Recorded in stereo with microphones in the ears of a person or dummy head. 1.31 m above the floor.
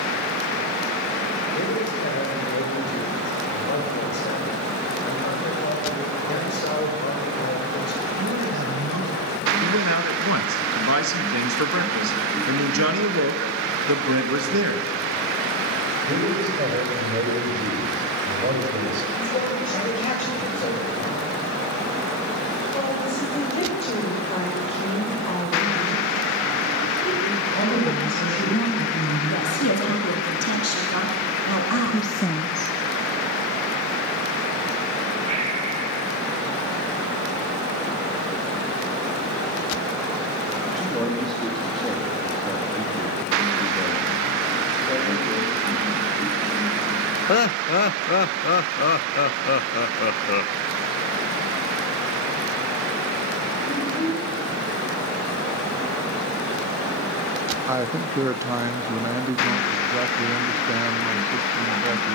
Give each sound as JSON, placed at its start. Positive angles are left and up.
{"t": 1.6, "sound": "a man speaking", "side_deg": 55, "distance_m": 5.5}
{"t": 8.1, "sound": "a man speaking", "side_deg": -90, "distance_m": 7.0}
{"t": 9.6, "sound": "a man speaking", "side_deg": -75, "distance_m": 2.0}
{"t": 16.1, "sound": "a man speaking", "side_deg": -50, "distance_m": 7.0}
{"t": 19.2, "sound": "a man speaking", "side_deg": 40, "distance_m": 8.0}
{"t": 22.7, "sound": "a woman speaking", "side_deg": 35, "distance_m": 6.0}
{"t": 27.5, "sound": "a woman speaking", "side_deg": 45, "distance_m": 8.5}
{"t": 29.3, "sound": "a woman speaking", "side_deg": 80, "distance_m": 3.0}
{"t": 31.9, "sound": "a woman speaking", "side_deg": 20, "distance_m": 1.1}
{"t": 35.3, "sound": "breathing", "side_deg": -30, "distance_m": 3.0}
{"t": 40.7, "sound": "a man speaking", "side_deg": 5, "distance_m": 2.5}
{"t": 47.3, "sound": "laughter", "side_deg": 50, "distance_m": 0.7}
{"t": 53.6, "sound": "a child speaking", "side_deg": 25, "distance_m": 6.0}
{"t": 57.7, "sound": "a man speaking", "side_deg": -15, "distance_m": 0.7}